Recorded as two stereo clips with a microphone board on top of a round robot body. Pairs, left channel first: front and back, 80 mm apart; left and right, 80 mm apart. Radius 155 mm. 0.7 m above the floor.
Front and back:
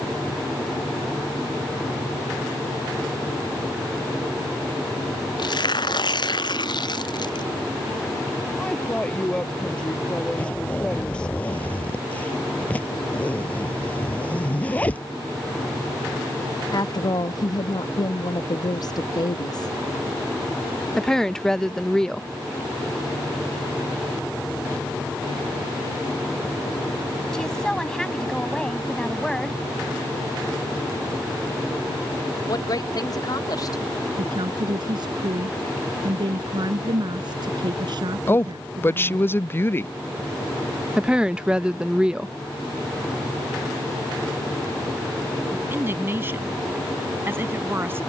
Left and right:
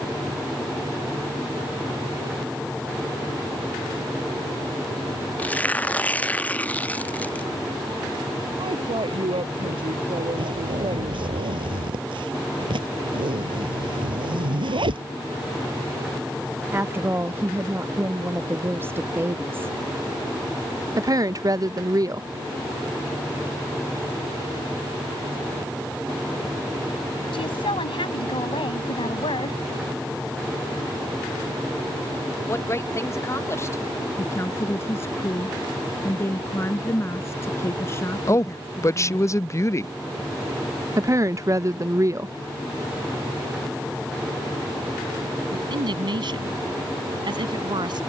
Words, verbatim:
You up because you fell into the place. After all, he had not been one of the roasted babies. Apparent rather than real. She's so unhappy to go away without a word. What great things accomplished? He comforted his crew and then climbed the mast to keep a sharp... Oh, but she was a beauty. Apparent rather than real. Indignation, as if it were a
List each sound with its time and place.
5.4 s tearing paper: 20° left
8.6 s a woman speaking: 80° right
10.4 s a zipper: 75° right
16.7 s a woman speaking: 30° right
21.0 s a woman speaking: 80° right
27.3 s a woman speaking: 80° left
32.5 s a woman speaking: 35° left
34.2 s a woman speaking: 150° left
38.3 s a woman speaking: 55° left
41.0 s a woman speaking: 105° right
45.5 s a woman speaking: 115° right